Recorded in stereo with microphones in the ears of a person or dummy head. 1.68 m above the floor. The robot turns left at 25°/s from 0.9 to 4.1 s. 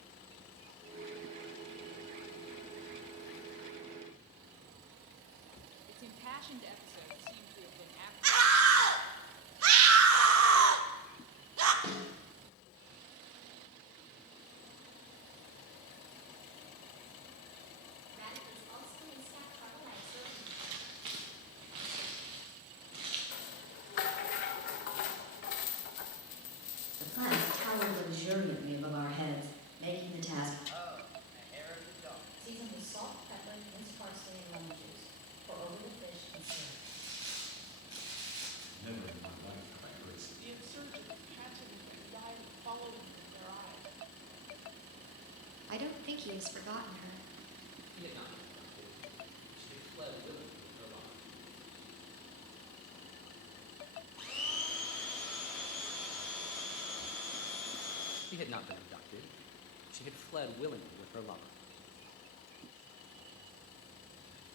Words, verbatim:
Its impassioned episode seems to have been absent. Luxuriantly above our heads, making the task. Oh, a hair of the dog. Seasoned with salt, pepper, minced parsley, and lemon juice. Pour over the fish and serve. Never in my life have I heard so. The insurgents patented and died following in their eyes. I don't think he has forgotten her. He had not forgotten. She fled with her life. She had not been abducted. She had fled willingly with her lover.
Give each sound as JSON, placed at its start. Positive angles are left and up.
{"t": 5.9, "sound": "a woman speaking", "side_deg": -65, "distance_m": 0.7}
{"t": 8.2, "sound": "a scream", "side_deg": -85, "distance_m": 0.8}
{"t": 11.8, "sound": "a snare drum", "side_deg": -25, "distance_m": 2.5}
{"t": 18.1, "sound": "a woman speaking", "side_deg": -60, "distance_m": 5.0}
{"t": 19.9, "sound": "crumpling", "side_deg": -25, "distance_m": 1.0}
{"t": 23.3, "sound": "a rattle", "side_deg": 50, "distance_m": 0.8}
{"t": 27.0, "sound": "a woman speaking", "side_deg": -85, "distance_m": 2.5}
{"t": 30.7, "sound": "a man speaking", "side_deg": -15, "distance_m": 2.0}
{"t": 32.4, "sound": "a woman speaking", "side_deg": -30, "distance_m": 6.0}
{"t": 36.4, "sound": "crumpling", "side_deg": -25, "distance_m": 4.5}
{"t": 38.8, "sound": "a man speaking", "side_deg": -85, "distance_m": 2.0}
{"t": 40.4, "sound": "a woman speaking", "side_deg": -40, "distance_m": 1.1}
{"t": 45.7, "sound": "a woman speaking", "side_deg": -60, "distance_m": 1.1}
{"t": 48.0, "sound": "a man speaking", "side_deg": -35, "distance_m": 3.5}
{"t": 54.2, "sound": "a blender", "side_deg": 5, "distance_m": 0.5}
{"t": 58.3, "sound": "a man speaking", "side_deg": 45, "distance_m": 0.6}